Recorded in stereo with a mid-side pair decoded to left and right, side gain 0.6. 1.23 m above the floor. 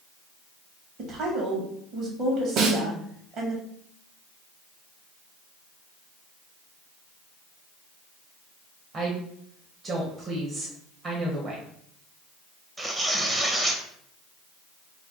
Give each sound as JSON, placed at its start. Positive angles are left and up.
{"t": 1.0, "sound": "a woman speaking", "azimuth_deg": -55, "distance_m": 1.8}
{"t": 2.6, "sound": "a snare drum", "azimuth_deg": -55, "distance_m": 0.9}
{"t": 8.9, "sound": "a woman speaking", "azimuth_deg": -45, "distance_m": 1.3}
{"t": 12.8, "sound": "tearing paper", "azimuth_deg": -20, "distance_m": 0.9}